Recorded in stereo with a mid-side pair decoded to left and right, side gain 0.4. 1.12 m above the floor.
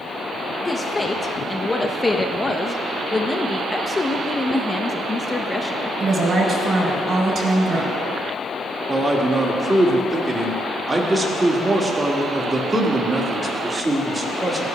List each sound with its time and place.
0.7 s a woman speaking: 25° left, 0.8 m
6.0 s a woman speaking: 50° right, 4 m
8.9 s a man speaking: 20° right, 1.9 m